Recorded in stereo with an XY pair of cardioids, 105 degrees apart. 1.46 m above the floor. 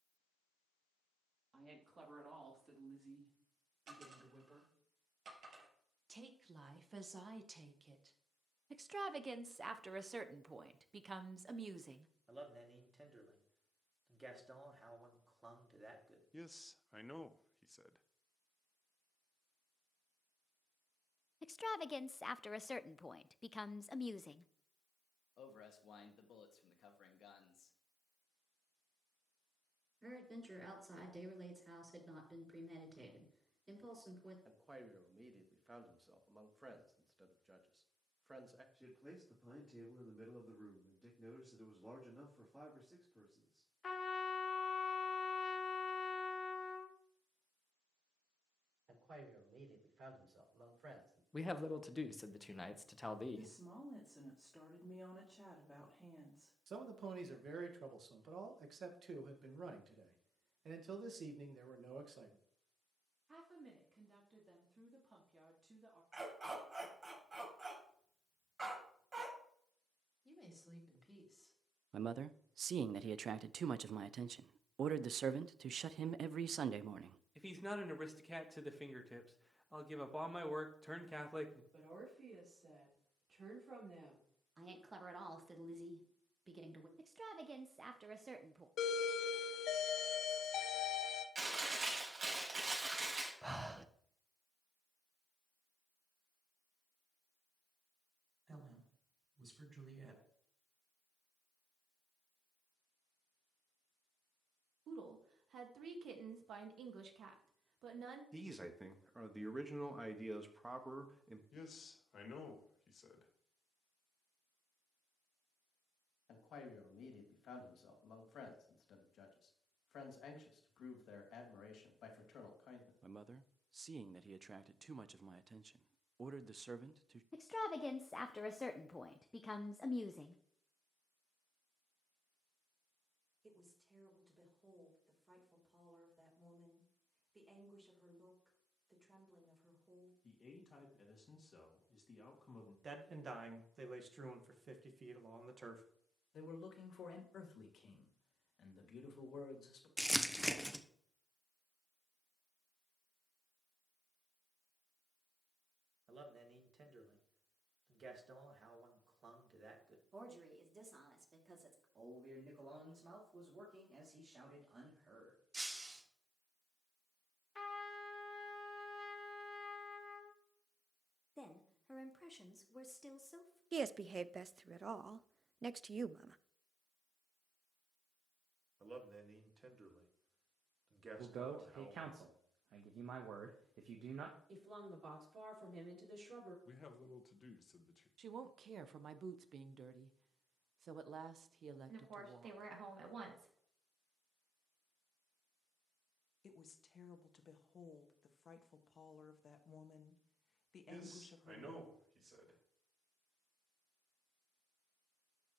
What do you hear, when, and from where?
1.5 s a woman speaking: 35° right, 2.5 m
3.9 s a dropped coin: 65° right, 4.5 m
6.1 s a woman speaking: 35° right, 1.5 m
8.7 s a woman speaking: 30° right, 0.9 m
12.3 s a man speaking: 20° right, 2.5 m
16.3 s a man speaking: straight ahead, 0.6 m
21.4 s a woman speaking: 20° left, 0.5 m
25.4 s a man speaking: 65° left, 1.9 m
30.0 s a woman speaking: 20° right, 6 m
34.5 s a man speaking: 20° right, 1.9 m
38.7 s a man speaking: 10° right, 3 m
43.8 s a trumpet: 35° left, 1.9 m
48.9 s a man speaking: 60° right, 6 m
51.3 s a man speaking: 15° left, 1.2 m
53.3 s a woman speaking: 5° right, 3 m
56.7 s a man speaking: 55° right, 1.7 m
63.3 s a woman speaking: 30° right, 2 m
66.1 s a dog barking: 30° right, 4 m
70.2 s a woman speaking: 10° left, 3 m
71.9 s a man speaking: 55° right, 0.5 m
77.3 s a man speaking: 5° right, 1.5 m
81.7 s a woman speaking: 50° right, 3.5 m
84.6 s a woman speaking: 30° right, 1.9 m
87.0 s a woman speaking: 30° right, 0.8 m
88.8 s a doorbell: 65° left, 1.1 m
91.3 s chewing: 40° right, 5 m
93.4 s breathing: 15° right, 0.8 m
98.5 s a woman speaking: 30° right, 6 m
104.9 s a woman speaking: 65° right, 1.9 m
108.3 s a man speaking: 15° right, 1.6 m
111.5 s a man speaking: 50° left, 2.5 m
116.3 s a man speaking: 65° left, 2.5 m
123.0 s a man speaking: 30° right, 0.7 m
127.3 s a woman speaking: 15° left, 0.8 m
133.4 s a woman speaking: 30° right, 4 m
140.2 s a man speaking: 35° left, 2 m
142.8 s a man speaking: 40° right, 1.7 m
146.3 s a man speaking: 60° left, 2.5 m
150.0 s crumpling: straight ahead, 1.0 m
156.1 s a man speaking: 50° right, 2 m
160.1 s a woman speaking: 35° right, 2.5 m
161.9 s a man speaking: 40° right, 3 m
165.5 s breaking glass: 25° right, 2.5 m
167.6 s a trumpet: 20° left, 2 m
171.4 s a woman speaking: 5° left, 2 m
173.7 s a woman speaking: 35° right, 0.5 m
178.8 s a man speaking: 40° right, 2 m
181.2 s a man speaking: 70° right, 1.2 m
184.5 s a woman speaking: 55° right, 4.5 m
186.7 s a man speaking: 40° left, 1.7 m
188.2 s a woman speaking: 55° right, 0.9 m
191.9 s a woman speaking: 60° right, 2.5 m
196.4 s a woman speaking: 45° left, 1.7 m
200.9 s a man speaking: 65° right, 5.5 m